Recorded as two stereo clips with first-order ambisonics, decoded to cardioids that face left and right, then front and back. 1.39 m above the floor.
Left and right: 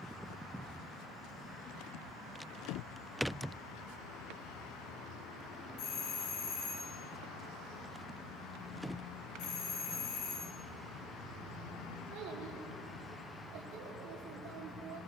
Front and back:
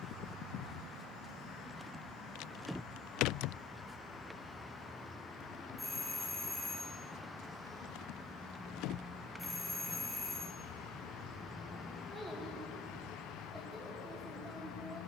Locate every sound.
5.8 s a doorbell: 90° left, 2.5 m
12.1 s a child speaking: 100° right, 1.9 m